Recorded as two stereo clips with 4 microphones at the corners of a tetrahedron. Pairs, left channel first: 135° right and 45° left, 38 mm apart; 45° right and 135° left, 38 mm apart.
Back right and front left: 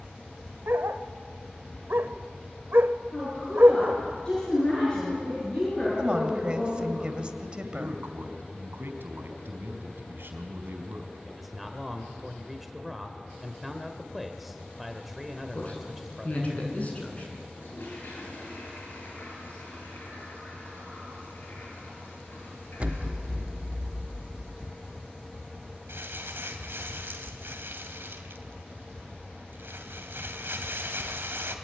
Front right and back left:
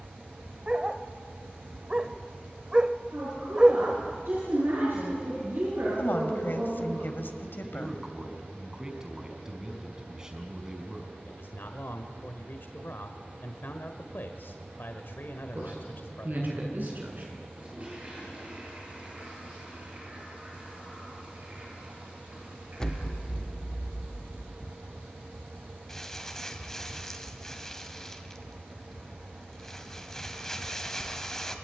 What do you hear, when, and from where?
0.7 s a dog barking: 70° left, 0.8 m
3.1 s a woman speaking: 155° left, 7.5 m
6.0 s a woman speaking: 20° right, 2.5 m
7.6 s a man speaking: 65° left, 4 m
11.3 s a man speaking: 40° right, 1.6 m
15.5 s a man speaking: 170° left, 7.5 m
17.5 s a toilet flushing: 170° right, 10 m
22.8 s an explosion: 15° left, 0.9 m
25.9 s crumpling: 35° left, 2 m